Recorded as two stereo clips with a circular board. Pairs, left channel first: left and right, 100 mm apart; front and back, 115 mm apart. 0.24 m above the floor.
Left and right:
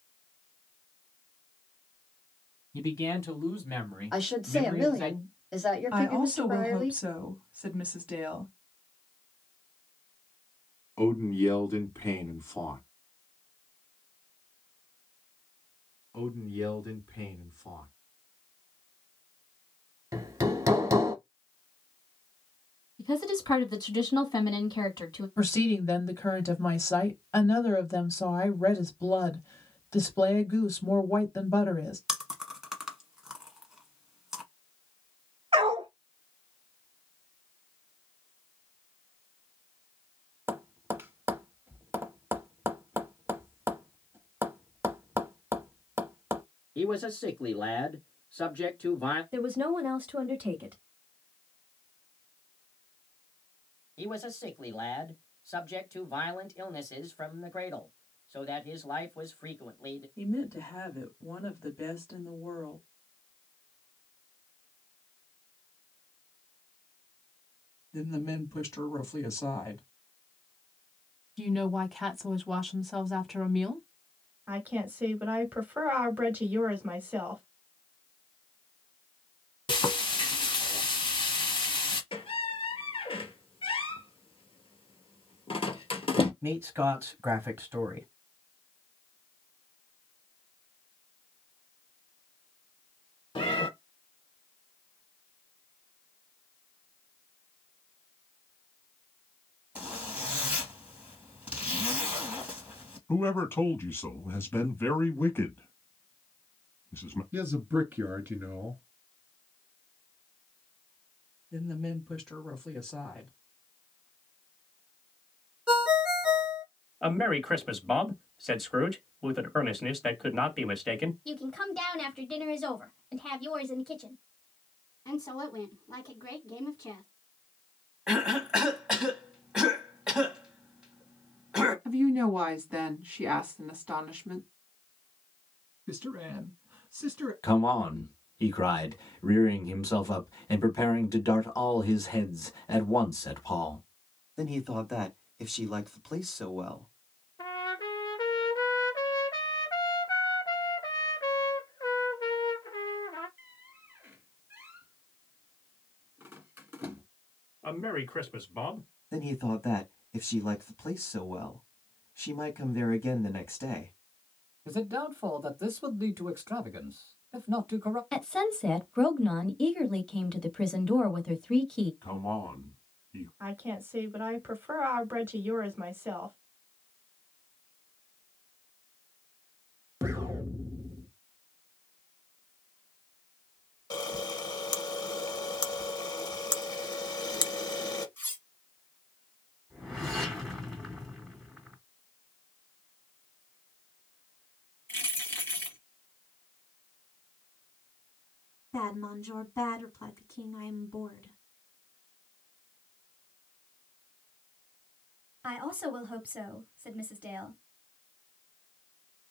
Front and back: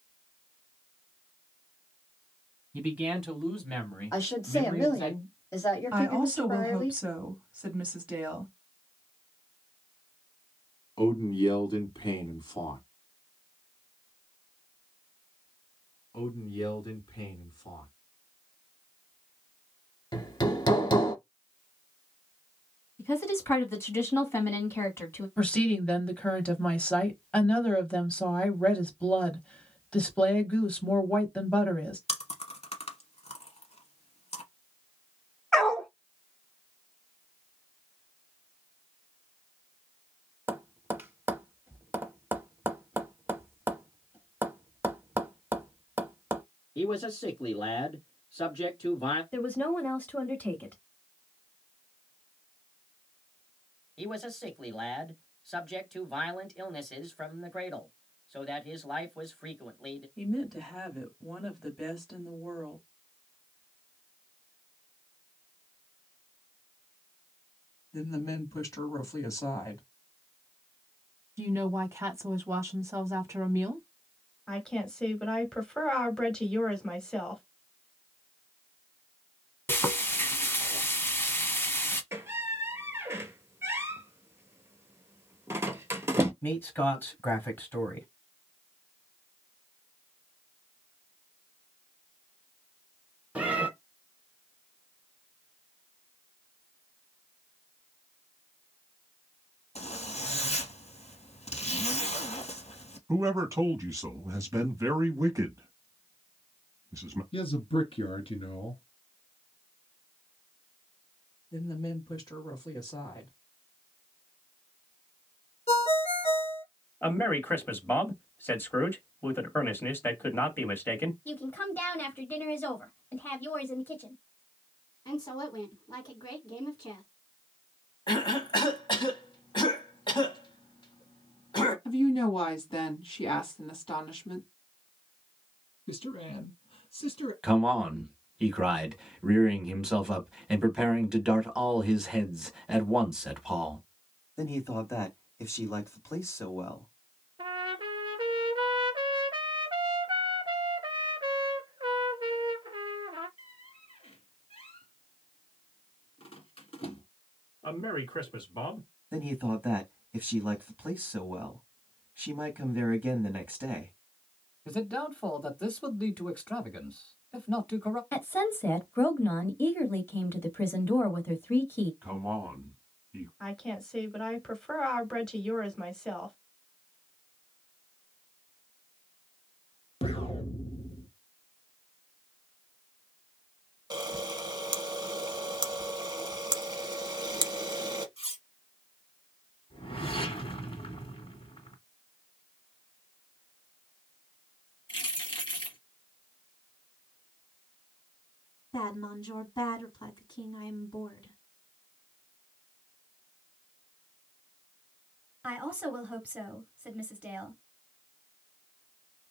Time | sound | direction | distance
2.7 | a man speaking | 115° left | 2.0 m
4.1 | a woman speaking | 5° right | 1.4 m
5.9 | a woman speaking | 135° right | 1.4 m
11.0 | a man speaking | 35° left | 1.8 m
16.1 | a man speaking | 40° left | 2.5 m
20.1 | hammering | 40° right | 0.8 m
23.0 | a woman speaking | 60° left | 2 m
25.4 | a woman speaking | 70° left | 1.0 m
32.1 | chewing | 5° right | 1.2 m
35.5 | a dog barking | 85° right | 0.7 m
40.5 | tapping | 130° right | 0.6 m
46.8 | a man speaking | 25° left | 1.8 m
49.3 | a woman speaking | 55° right | 1.0 m
54.0 | a man speaking | 85° left | 1.2 m
60.2 | a woman speaking | 90° left | 1.6 m
67.9 | a woman speaking | 45° left | 1.8 m
71.4 | a woman speaking | straight behind | 1.0 m
74.5 | a woman speaking | 70° right | 1.3 m
79.7 | frying | 65° left | 0.9 m
82.1 | a squeak | 115° left | 0.8 m
86.4 | a man speaking | 55° right | 1.5 m
93.3 | a cat meowing | 100° left | 1.4 m
99.8 | a zipper | 15° right | 1.9 m
103.1 | a man speaking | 140° left | 1.2 m
107.3 | a man speaking | 15° right | 2 m
111.5 | a woman speaking | 10° left | 1.5 m
115.7 | a ringtone | 10° right | 1.3 m
117.0 | a man speaking | 5° left | 1.0 m
121.2 | a woman speaking | 15° left | 1.1 m
125.0 | a woman speaking | 45° left | 2 m
128.1 | a cough | 10° right | 1.6 m
131.8 | a woman speaking | 20° right | 1.8 m
135.9 | a man speaking | 10° right | 2 m
137.4 | a man speaking | 100° left | 1.1 m
144.4 | a man speaking | 5° right | 1.3 m
147.4 | a trumpet | 135° left | 0.6 m
153.4 | a squeak | 20° right | 1.8 m
157.6 | a man speaking | 25° left | 2 m
159.1 | a man speaking | 120° left | 1.5 m
164.7 | a man speaking | 65° right | 1.0 m
168.1 | a woman speaking | 20° left | 0.9 m
172.0 | a man speaking | 120° left | 1.7 m
173.4 | a woman speaking | 75° right | 1.2 m
180.0 | an explosion | 30° right | 0.9 m
183.9 | a camera shutter | 130° left | 0.8 m
188.2 | cutlery clinking | 20° left | 1.6 m
189.7 | a whoosh | 5° left | 1.9 m
194.9 | keys jangling | 25° left | 1.5 m
198.7 | a woman speaking | 35° left | 2.5 m
205.4 | a woman speaking | 130° right | 1.5 m